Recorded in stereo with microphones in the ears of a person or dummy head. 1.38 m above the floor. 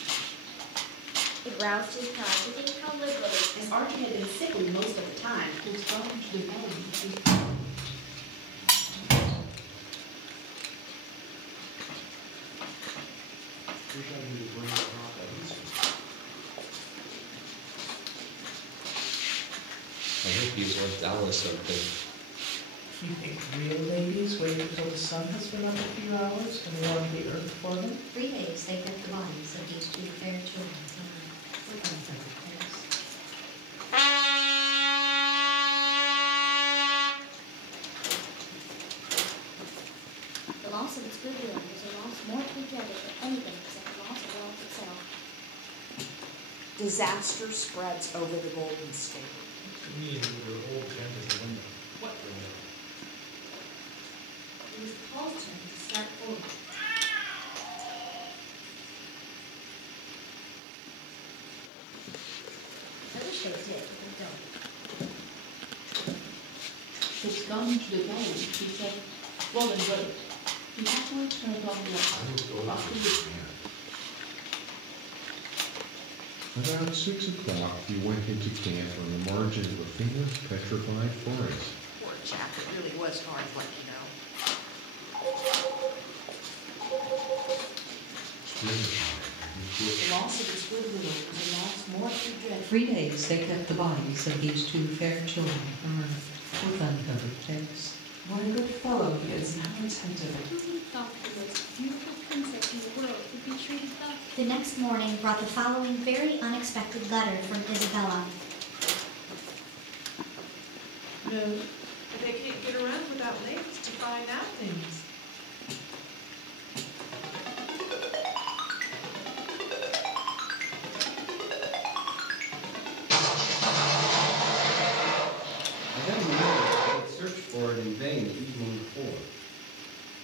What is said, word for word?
It roused his pride to think how liberally, as Archie had been sickly most of the time, his strangely own. I hope he's worth Alice something. You think real ladies wait until the sun has been up a few hours and warm the earth for them? Three days they bent the bodies of these two fair children. The loss of its goodwill was a loss more to be dreaded than anything except the loss of wealth itself. Disaster spreads over the Golden State. To me, we were old tent at the window. What window? It was Paul's turn to start forward. I wish they did, but they don't. It's gone to the game, she said. Roland wrote. He halfway turned on the light. After this man. About six o'clock, he went into camp on the margin of a famous petrified forest. Poor chap, it really was hard luck, you know. The loss of its goodwill was a loss more to dread. Three days they kept the bodies of these two fair children from earth with uncovered face. What a good fellow he is, and how attentive. Who thought the most beautiful princess in the world would be treated thus? The next morning brought the following very unexpected letter from Isabella. No, but they can't get around without ladies to find out things. I haven't noticed I had searched for it in vain the evening before.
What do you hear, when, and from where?
1.4 s a woman speaking: 10° right (ahead or behind), 0.5 m; by 3.5 s 5° right (ahead or behind), 2.5 m
3.5 s a woman speaking: 85° right, 1.2 m
5.6 s a woman speaking: 15° right (ahead or behind), 2.5 m
7.2 s a door slam: 75° right (ahead or behind), 1.7 m
8.7 s breaking glass: 15° left (ahead or behind), 0.8 m
13.9 s a man speaking: 10° right (ahead or behind), 1.3 m
20.2 s a man speaking: 35° right (ahead or behind), 0.7 m
23.0 s a woman speaking: 30° left (ahead or behind), 0.8 m
28.1 s a woman speaking: 25° right (ahead or behind), 1.6 m
33.9 s a trumpet: 35° left (ahead or behind), 0.6 m
40.6 s a woman speaking: 15° left (ahead or behind), 0.7 m
46.8 s a woman speaking: 10° left (ahead or behind), 0.6 m
49.6 s a man speaking: 30° right (ahead or behind), 1.6 m
54.7 s a woman speaking: 10° left (ahead or behind), 1.7 m
56.7 s a cat meowing: centre (ahead or behind), 1.9 m
63.1 s a woman speaking: 50° left (ahead or behind), 0.7 m
67.2 s a woman speaking: centre (ahead or behind), 0.9 m
72.1 s a man speaking: 20° right (ahead or behind), 1.8 m
76.5 s a man speaking: 45° right (ahead or behind), 0.5 m
82.0 s a woman speaking: 60° left (ahead or behind), 0.5 m
85.1 s a phone ringing: 20° right (ahead or behind), 2.5 m
88.5 s a man speaking: 55° left (ahead or behind), 1.0 m
90.0 s a woman speaking: 50° right (ahead or behind), 1.0 m
92.7 s a woman speaking: 35° right (ahead or behind), 1.1 m
98.2 s a woman speaking: 25° left (ahead or behind), 0.9 m
100.5 s a woman speaking: 55° left (ahead or behind), 0.5 m
104.4 s a woman speaking: 25° right (ahead or behind), 0.9 m
111.2 s a woman speaking: 55° left (ahead or behind), 0.7 m
117.1 s a ringtone: 5° right (ahead or behind), 1.1 m
123.1 s sawing: 30° left (ahead or behind), 2.5 m
125.9 s a man speaking: 20° right (ahead or behind), 2 m